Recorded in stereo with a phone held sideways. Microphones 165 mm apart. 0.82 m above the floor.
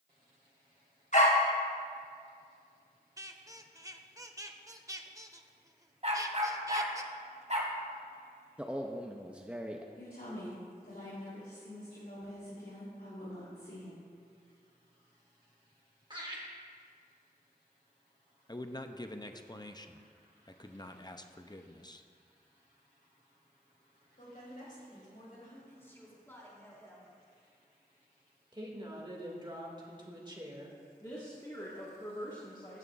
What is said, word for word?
The old woman was very. You tell me that I am never to see Mister Lopez again, I will not see him. I would not give an explanation. I could not ask forgiveness. He'll get an accident more than a hundred. She was plotting L L. Kate nodded and dropped into a chair. This spirit of perverseness, I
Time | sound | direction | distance
1.1 | a dog barking | 50° left (ahead or behind) | 2.0 m
3.2 | a squeak | 20° right (ahead or behind) | 0.6 m
6.0 | a dog barking | 45° right (ahead or behind) | 1.4 m
8.6 | a man speaking | 5° right (ahead or behind) | 0.5 m
9.9 | a woman speaking | 65° left (ahead or behind) | 3 m
16.1 | laughter | 30° right (ahead or behind) | 1.8 m
18.5 | a man speaking | 25° left (ahead or behind) | 0.5 m
24.2 | a woman speaking | 55° left (ahead or behind) | 3.5 m
25.7 | a woman speaking | 15° left (ahead or behind) | 3 m
28.5 | a woman speaking | 30° right (ahead or behind) | 2 m
31.0 | a woman speaking | 25° left (ahead or behind) | 1.5 m